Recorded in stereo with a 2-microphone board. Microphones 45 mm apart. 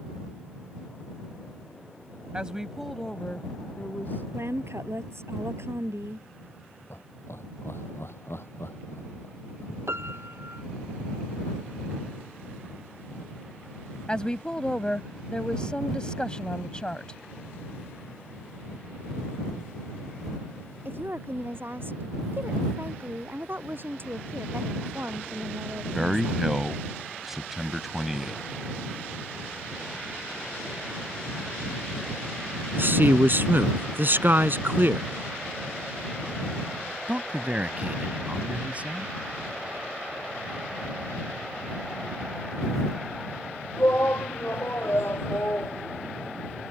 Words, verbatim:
As we pulled over, there was lamb cutlets a la combi. As we pulled over, there was some discussion on the chart. If your opinion is asked, give it frankly and without wishing to appear better informed than another. Berry Hill, September twenty-eighth. The sea was smooth, the skies clear. Don't prevaricate any longer, he said.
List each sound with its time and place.
2.3 s a woman speaking: 25° right (ahead or behind); by 4.2 s 50° left (ahead or behind)
4.3 s a woman speaking: 75° right (ahead or behind)
6.9 s laughter: 65° left (ahead or behind)
9.9 s a piano: 70° right (ahead or behind)
14.1 s a woman speaking: 20° left (ahead or behind)
20.9 s a woman speaking: 50° right (ahead or behind)
25.9 s a man speaking: 5° right (ahead or behind)
32.7 s a man speaking: 50° right (ahead or behind)
37.1 s a man speaking: 35° right (ahead or behind)
43.8 s a shout: 60° left (ahead or behind)